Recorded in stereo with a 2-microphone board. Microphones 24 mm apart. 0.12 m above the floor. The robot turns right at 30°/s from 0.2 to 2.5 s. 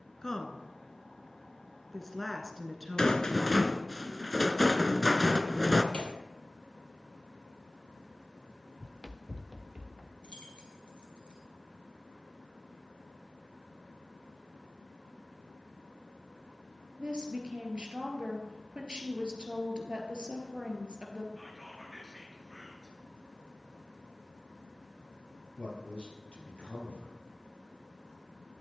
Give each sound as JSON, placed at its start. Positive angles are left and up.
{"t": 0.2, "sound": "a woman speaking", "side_deg": 25, "distance_m": 1.1}
{"t": 3.0, "sound": "a rattle", "side_deg": 30, "distance_m": 0.5}
{"t": 5.9, "sound": "a gunshot", "side_deg": 60, "distance_m": 0.6}
{"t": 8.8, "sound": "running footsteps", "side_deg": 10, "distance_m": 0.5}
{"t": 10.2, "sound": "keys jangling", "side_deg": 45, "distance_m": 1.5}
{"t": 17.0, "sound": "a woman speaking", "side_deg": -45, "distance_m": 1.8}
{"t": 21.4, "sound": "whispering", "side_deg": 20, "distance_m": 1.6}
{"t": 25.6, "sound": "a man speaking", "side_deg": 55, "distance_m": 3.0}